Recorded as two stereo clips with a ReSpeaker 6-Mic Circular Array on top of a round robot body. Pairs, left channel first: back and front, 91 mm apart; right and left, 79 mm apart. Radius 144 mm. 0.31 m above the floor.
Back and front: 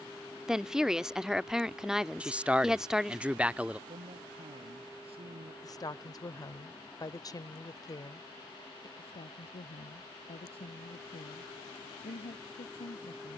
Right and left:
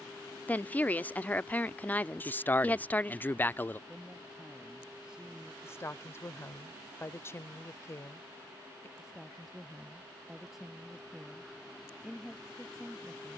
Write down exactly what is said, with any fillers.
Then, furious at her apparent connivance, she started, he had started and drew back a little. One more time, seeing that the stockings were hung by the chimney with care, that the stockings were hung by the chimney with care, and helped to sing with me.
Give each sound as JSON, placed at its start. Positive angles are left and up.
{"t": 0.5, "sound": "a woman speaking", "azimuth_deg": -70}
{"t": 2.2, "sound": "a man speaking", "azimuth_deg": -60}
{"t": 3.9, "sound": "a man speaking", "azimuth_deg": 10}
{"t": 5.6, "sound": "a woman speaking", "azimuth_deg": -140}
{"t": 9.0, "sound": "a woman speaking", "azimuth_deg": 175}